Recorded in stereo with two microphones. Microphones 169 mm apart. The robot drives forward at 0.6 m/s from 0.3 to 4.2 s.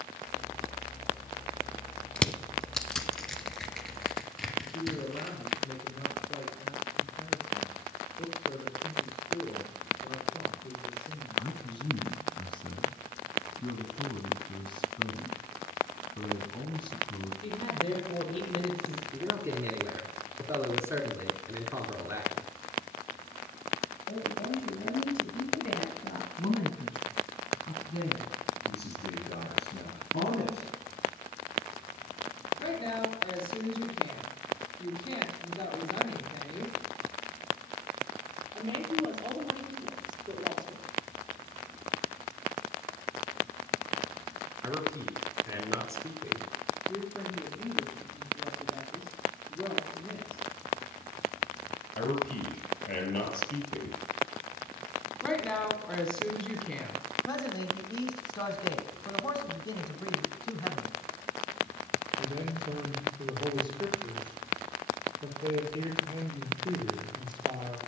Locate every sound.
2.2 s crushing: 5° left (ahead or behind), 0.5 m; by 5.6 s centre (ahead or behind), 1.6 m
4.6 s a man speaking: 35° left (ahead or behind), 2.0 m
11.4 s a man speaking: 30° left (ahead or behind), 1.7 m
17.4 s a man speaking: 45° left (ahead or behind), 3 m
19.1 s a man speaking: 15° right (ahead or behind), 2 m
24.1 s a woman speaking: 65° left (ahead or behind), 3 m
26.4 s a woman speaking: 40° left (ahead or behind), 1.7 m
28.7 s a man speaking: 75° left (ahead or behind), 7 m
32.6 s a woman speaking: 30° left (ahead or behind), 3 m
38.5 s a woman speaking: 25° right (ahead or behind), 3.5 m
44.6 s a man speaking: 20° right (ahead or behind), 2 m
46.9 s a woman speaking: 10° left (ahead or behind), 2 m
52.0 s a man speaking: 65° left (ahead or behind), 4 m
55.2 s a woman speaking: 5° left (ahead or behind), 1.2 m
57.3 s a man speaking: 25° left (ahead or behind), 1.4 m
62.2 s a man speaking: 30° right (ahead or behind), 2.5 m